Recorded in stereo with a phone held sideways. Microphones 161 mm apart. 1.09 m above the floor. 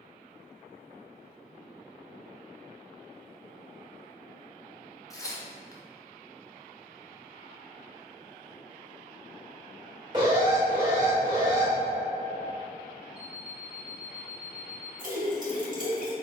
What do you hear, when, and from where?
5.1 s tearing paper: 20° left (ahead or behind), 0.7 m
10.1 s an alarm: 25° right (ahead or behind), 1.5 m
13.2 s an alarm clock: 40° right (ahead or behind), 1.1 m
15.0 s a splash: 60° right (ahead or behind), 1.0 m